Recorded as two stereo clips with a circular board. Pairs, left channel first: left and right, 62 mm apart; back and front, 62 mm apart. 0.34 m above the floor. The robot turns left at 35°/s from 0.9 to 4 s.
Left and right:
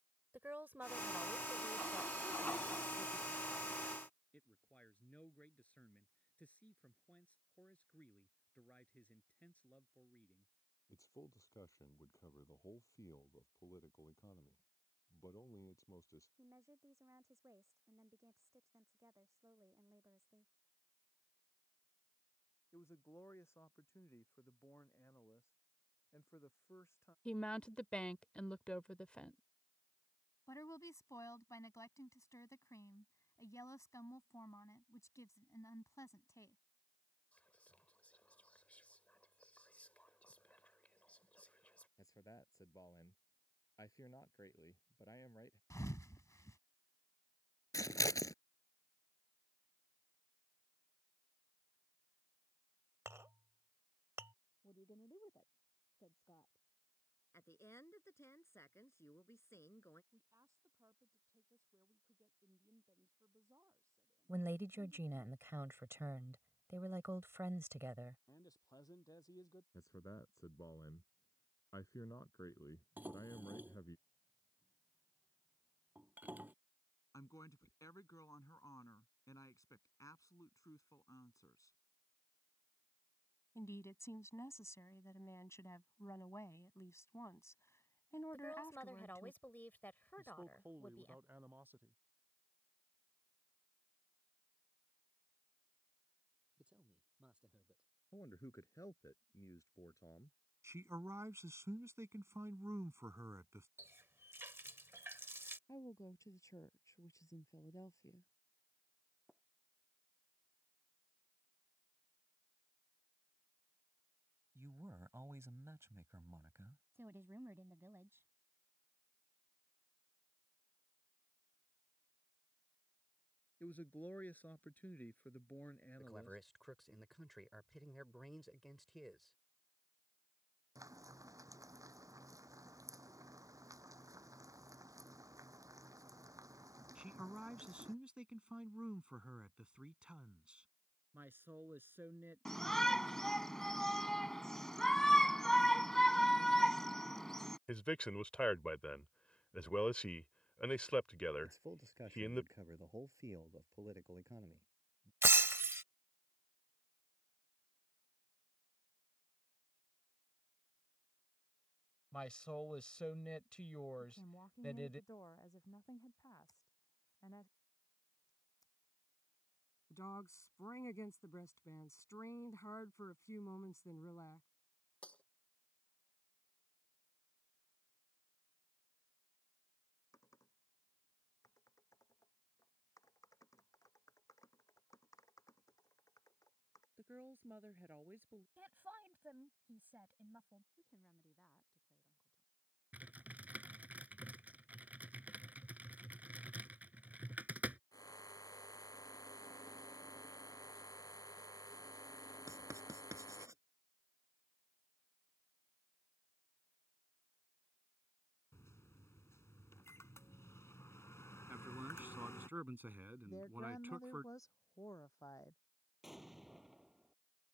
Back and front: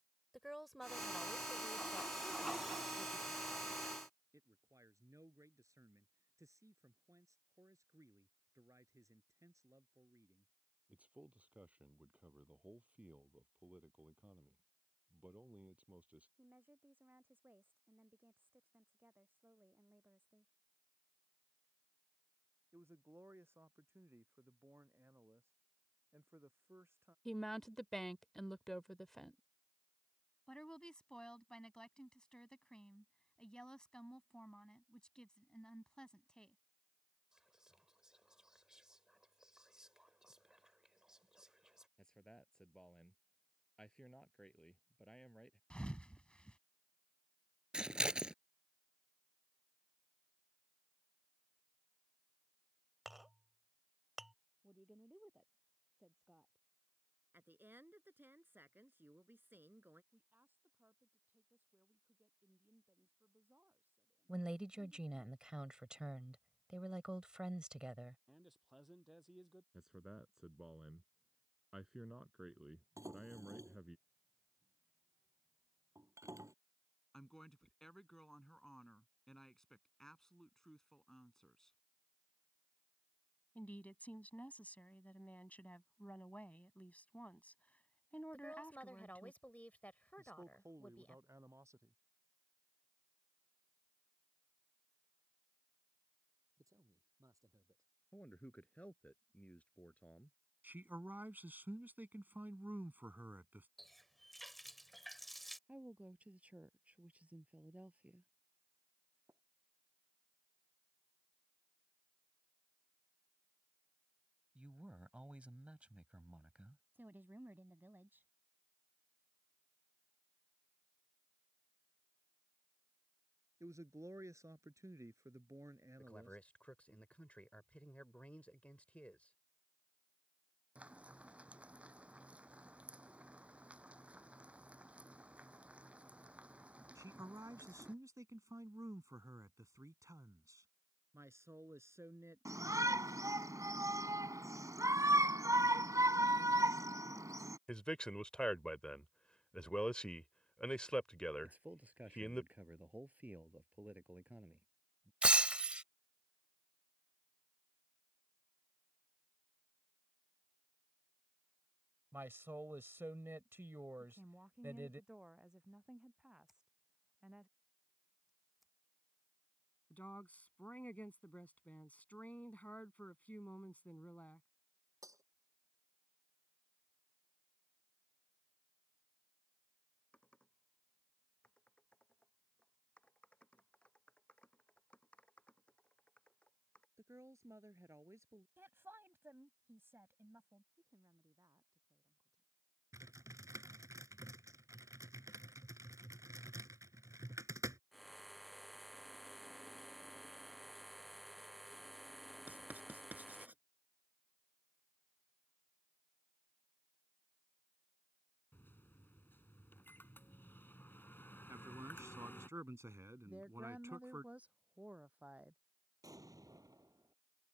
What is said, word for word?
The girl's mother had always believed that it requires no great discernment to see from whence Horace Greeley derived his intense love for reading. Its full discussion would cover the whole field of political economy, but only its most... As he measured these around his waist and then began to stitch them together slowly and laboriously. It was a glorious opportunity for the born analyst, and for the first time... He mounted the bank and looked over the fence. Butter will be spoiled by neglecting to stir the cream. A yellow scum will form on it, which gives it an unpleasant taste. As for that, said Balin, I fear not greatly, but I am right. What are you going to do with it? Said Scott. At the end of the ten seconds, you will be seen going... We asked the carpet to take us where we could get Indian things for bazaars, said Anne. When Lady Georgina and the Count returned, they were like old friends together. And as pleasant as he is good... As for that, said Balin, I fear not greatly, but I am right heavy. I'm going to put every girl on her honor, and I expect absolute truthful answers. Indeed, it seems necessary that a man should have run away at least once, in order afterward to... The girl's mother had always believed that her daughter would be... without animosity. But tell me, Master Herbert... I wonder who could help it, mused poor Tom. She arrives as soon as they can find room for her at the... I will go to the church, which is in Philadelphia. You were always a matchmaker, Monica. So it is rumored in the village. It was a glorious opportunity for the born analyst. The cleverest crooks in the country are pitting their brains against his. She arrives as soon as they can find room for her at the Three Tons. My soul is so knit. His vixen was tired by then, as well as he, and they slept together. Its full discussion he and the... would cover the whole field of political economy. My soul is so knit to yours he came walking that in it... the door as if nothing had passed, and at... The dog sprang against the breastband, strained hard for a few moments, then relaxed. The girl's mother had always believed... Can't find them, he said in muffled... We can remedy that, declared Uncle Tom. After lunch, saw a disturbance ahead, and Their what I took for... was horrified.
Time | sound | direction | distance
0.3 | a woman speaking | 90° right | ?
4.3 | a man speaking | 25° left | ?
10.9 | a man speaking | 65° left | ?
16.4 | a woman speaking | 60° right | ?
22.7 | a man speaking | 45° left | ?
27.2 | a woman speaking | 110° left | ?
30.5 | a woman speaking | 105° left | ?
37.3 | whispering | 65° left | ?
42.0 | a man speaking | 100° left | ?
45.7 | a thud | 105° left | ?
47.7 | scissors | 75° left | ?
53.0 | a clink | 90° right | ?
54.6 | a woman speaking | 80° left | ?
57.3 | a woman speaking | 50° left | ?
60.1 | a woman speaking | 60° right | ?
64.3 | a woman speaking | 70° right | ?
68.3 | a man speaking | 85° left | ?
69.7 | a man speaking | 80° left | ?
73.0 | dishes clattering | 30° right | ?
77.1 | a woman speaking | 100° left | ?
83.5 | a woman speaking | 115° left | ?
88.3 | a woman speaking | 130° left | ?
90.2 | a man speaking | 35° right | ?
96.6 | a man speaking | 20° right | ?
98.1 | a man speaking | 110° left | ?
100.6 | a man speaking | 55° right | ?
103.8 | a running tap | 95° right | ?
105.7 | a woman speaking | 65° left | ?
109.3 | tapping | 5° left | ?
114.5 | a man speaking | 65° right | ?
116.9 | a woman speaking | 50° right | ?
123.6 | a man speaking | 30° left | ?
126.0 | a man speaking | 170° left | ?
130.8 | frying | 70° right | ?
136.9 | a man speaking | 20° right | ?
141.1 | a woman speaking | 40° right | ?
142.4 | a shout | 10° left | ?
147.7 | a man speaking | 130° left | ?
151.4 | a man speaking | 65° right | ?
155.2 | breaking glass | 65° right | ?
162.1 | a woman speaking | 20° left | ?
164.0 | a woman speaking | 75° left | ?
166.5 | scissors | 85° left | ?
169.9 | a woman speaking | 115° left | ?
175.0 | breaking glass | 20° left | ?
180.1 | typing on a keyboard | 110° left | ?
187.0 | a woman speaking | 35° right | ?
188.6 | a woman speaking | 40° right | ?
190.8 | a woman speaking | 15° left | ?
192.9 | typing on a keyboard | 30° right | ?
197.9 | a drill | 90° left | ?
202.5 | writing | 60° right | ?
208.5 | a microwave | 125° left | ?
211.5 | a man speaking | 35° right | ?
213.2 | a woman speaking | 65° left | ?
216.0 | an explosion | 5° right | ?